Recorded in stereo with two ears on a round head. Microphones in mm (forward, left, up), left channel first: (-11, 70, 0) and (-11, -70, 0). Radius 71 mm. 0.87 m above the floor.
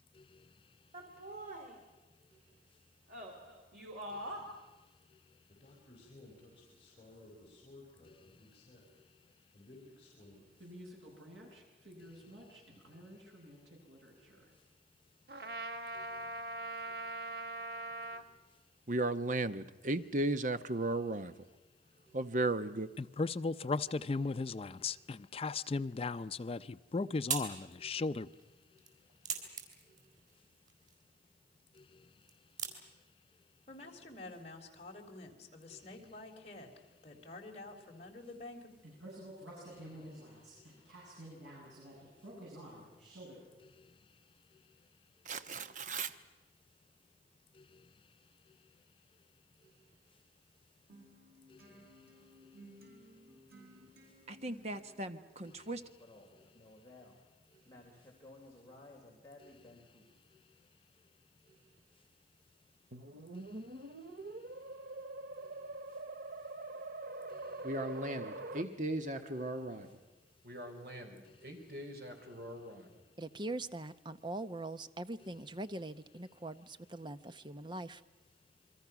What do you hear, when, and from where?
0.9 s laughter: 50° right (ahead or behind), 3.5 m; by 4.5 s 75° right (ahead or behind), 3 m
5.5 s a man speaking: 35° left (ahead or behind), 6 m
10.6 s a woman speaking: 85° right, 9.5 m
15.3 s a trumpet: 60° right (ahead or behind), 1.3 m
18.9 s a man speaking: 50° right (ahead or behind), 0.9 m
23.0 s a man speaking: 35° left (ahead or behind), 0.6 m
27.3 s a crack: 55° right (ahead or behind), 4.5 m
33.7 s a woman speaking: 40° left (ahead or behind), 3.5 m
38.8 s a man speaking: 80° right, 9.5 m
45.2 s tearing paper: 45° right (ahead or behind), 0.9 m
50.9 s a guitar: 75° right (ahead or behind), 5 m
54.3 s a woman speaking: 40° right (ahead or behind), 1.3 m
56.0 s a man speaking: 20° left (ahead or behind), 3.5 m
62.9 s a whoosh: 65° right (ahead or behind), 1.2 m
67.6 s a man speaking: 45° right (ahead or behind), 1.4 m
70.4 s a man speaking: 65° right (ahead or behind), 5 m
73.2 s a woman speaking: 30° right (ahead or behind), 0.7 m